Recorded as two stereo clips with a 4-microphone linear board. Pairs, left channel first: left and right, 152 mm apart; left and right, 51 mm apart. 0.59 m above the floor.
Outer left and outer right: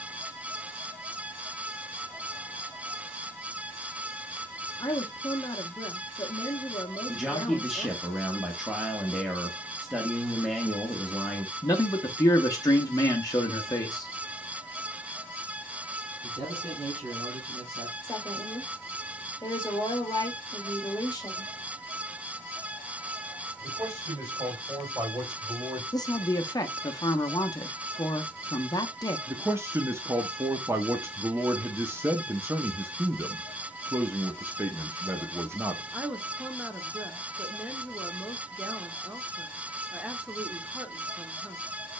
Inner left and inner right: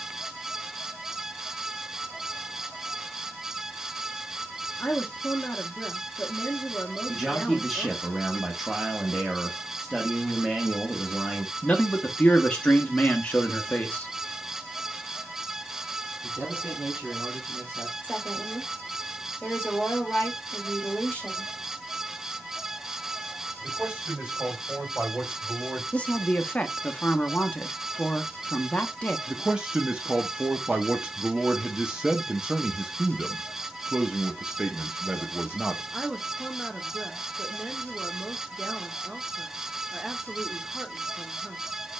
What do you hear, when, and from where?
4.8 s a woman speaking: 20° left (ahead or behind), 0.9 m
7.1 s a man speaking: centre (ahead or behind), 1.0 m
11.6 s a man speaking: 25° left (ahead or behind), 0.6 m
16.2 s a man speaking: 35° right (ahead or behind), 2.5 m
18.0 s a woman speaking: 25° left (ahead or behind), 4 m
23.6 s a man speaking: 15° right (ahead or behind), 3.5 m
25.9 s a woman speaking: 25° left (ahead or behind), 0.6 m
29.3 s a man speaking: 15° right (ahead or behind), 0.6 m
35.9 s a woman speaking: 5° right (ahead or behind), 0.9 m